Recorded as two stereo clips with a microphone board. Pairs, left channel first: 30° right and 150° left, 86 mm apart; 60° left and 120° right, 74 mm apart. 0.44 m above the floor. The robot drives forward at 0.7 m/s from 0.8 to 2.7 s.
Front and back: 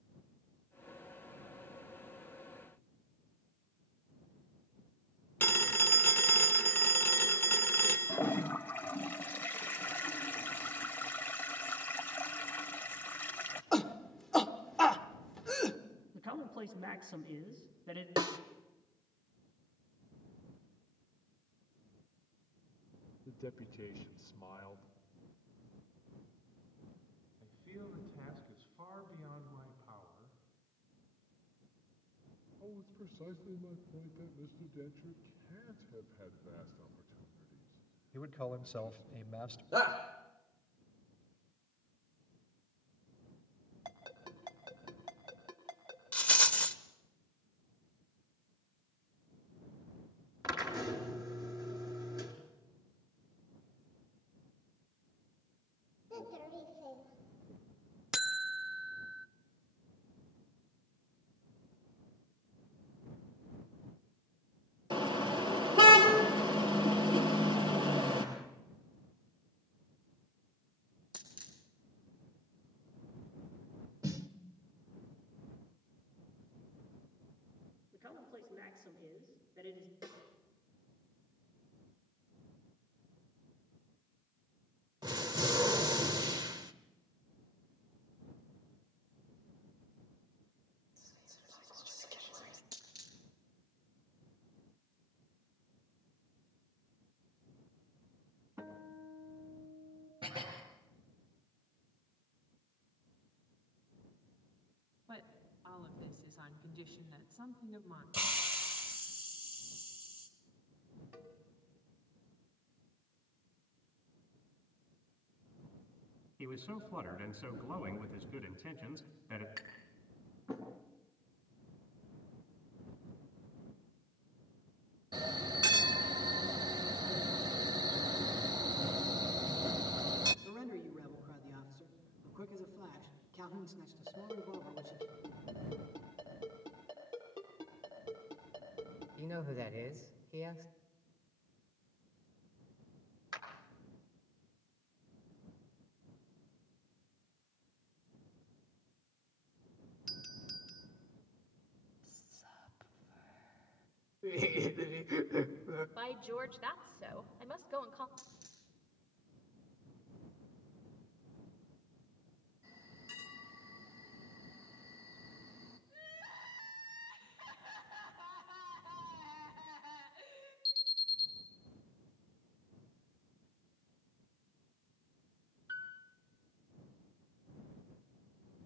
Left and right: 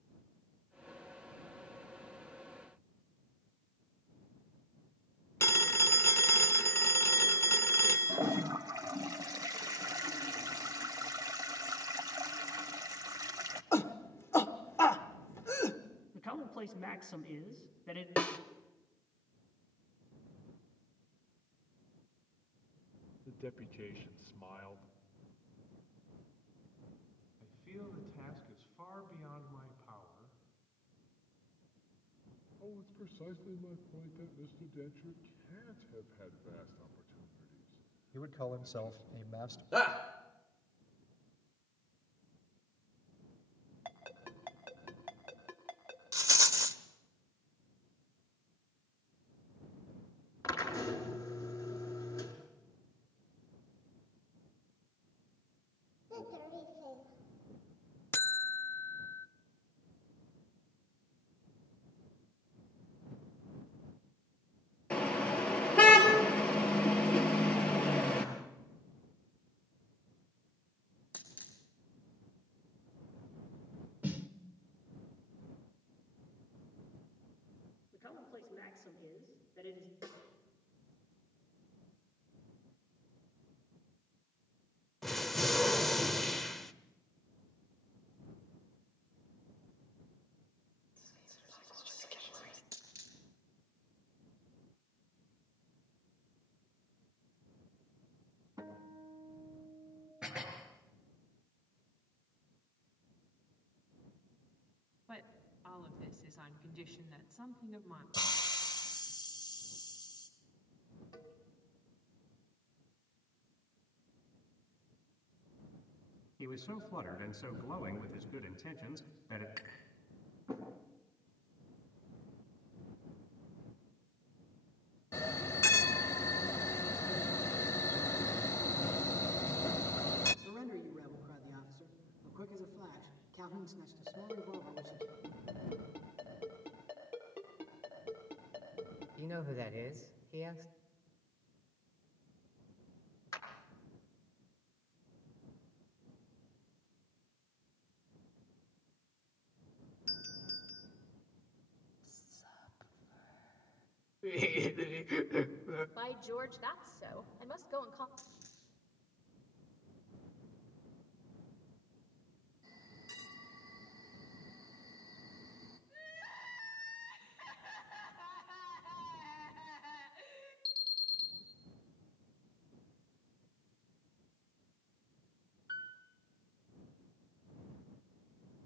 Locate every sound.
5.4 s a phone ringing: 25° left, 0.7 m
8.1 s a toilet flushing: 95° right, 0.9 m
13.7 s a shout: 50° left, 1.0 m
16.1 s a man speaking: 135° left, 3 m
18.2 s a snare drum: 125° left, 1.2 m
23.2 s a man speaking: straight ahead, 1.4 m
27.4 s a man speaking: 155° left, 4 m
32.6 s a man speaking: 115° left, 1.2 m
38.1 s a man speaking: 45° left, 1.5 m
39.7 s a shout: 160° left, 1.3 m
43.9 s a ringtone: 175° left, 2.5 m
46.1 s a rattle: 100° right, 1.0 m
50.4 s a drill: 110° left, 4.5 m
56.1 s a child speaking: 165° right, 5 m
58.1 s a buzzer: 70° left, 0.5 m
64.9 s a car horn: 130° left, 3.5 m
71.1 s a dropped coin: 125° left, 3 m
74.0 s a snare drum: straight behind, 1.0 m
77.9 s a man speaking: 110° left, 7 m
80.0 s a snare drum: 170° right, 5.5 m
85.0 s an explosion: 145° left, 1.1 m
91.0 s whispering: 125° left, 2.5 m
92.7 s a dropped coin: 165° right, 4 m
98.6 s a guitar: 155° right, 3.5 m
100.2 s dishes clattering: 160° left, 5.5 m
105.1 s a woman speaking: 160° left, 3 m
108.1 s a hiss: 85° left, 2.5 m
111.1 s a cowbell: 90° left, 2.5 m
116.4 s a man speaking: 85° left, 3.5 m
119.6 s tapping: 165° right, 5 m
125.1 s a bell: 110° left, 0.6 m
130.4 s a man speaking: 155° right, 4.5 m
134.1 s a ringtone: 175° left, 6.5 m
139.2 s a man speaking: 165° right, 1.6 m
143.3 s a clap: 110° left, 5.5 m
150.1 s a doorbell: 115° right, 2 m
152.0 s whispering: 80° left, 2.5 m
154.2 s laughter: 140° left, 0.9 m
156.0 s a woman speaking: 80° left, 1.7 m
158.2 s a dropped coin: 175° right, 5.5 m
162.6 s a bell: 155° right, 2.5 m
165.9 s crying: 130° left, 3.5 m
170.7 s an alarm: 140° left, 4 m
175.7 s a piano: 165° right, 5.5 m